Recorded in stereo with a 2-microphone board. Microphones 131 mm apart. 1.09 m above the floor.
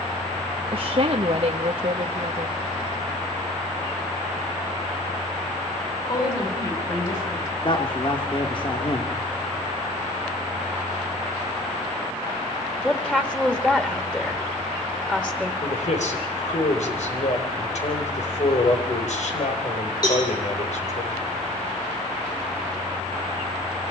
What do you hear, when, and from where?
0.7 s a woman speaking: 45° right (ahead or behind), 1.2 m
6.0 s a woman speaking: 30° left (ahead or behind), 5 m
7.6 s a woman speaking: 40° left (ahead or behind), 2 m
12.8 s a woman speaking: 5° left (ahead or behind), 2 m
15.6 s a man speaking: 65° left (ahead or behind), 4.5 m
20.0 s a cowbell: 30° left (ahead or behind), 9 m